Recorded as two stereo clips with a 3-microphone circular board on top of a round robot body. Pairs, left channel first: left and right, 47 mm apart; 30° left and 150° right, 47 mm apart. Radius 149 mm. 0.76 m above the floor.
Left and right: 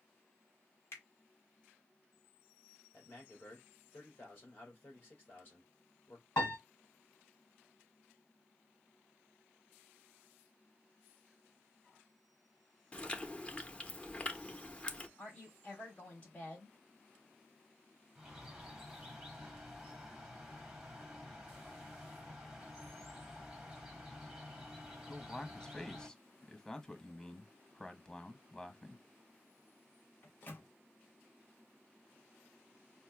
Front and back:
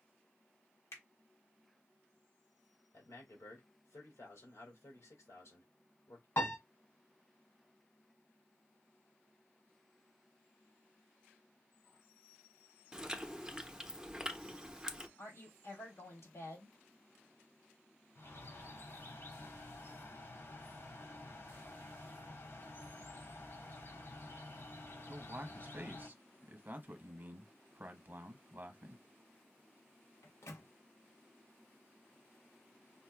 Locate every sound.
0.9 s a finger snap: 50° left, 1.8 m
2.9 s a man speaking: 45° left, 3 m
6.4 s a piano: 60° left, 2.5 m
12.9 s chewing: 140° left, 1.1 m
15.2 s a woman speaking: 30° left, 4.5 m
18.1 s a bird: 10° right, 1.1 m
25.1 s a man speaking: 165° left, 1.2 m
30.2 s a microwave: 40° left, 1.0 m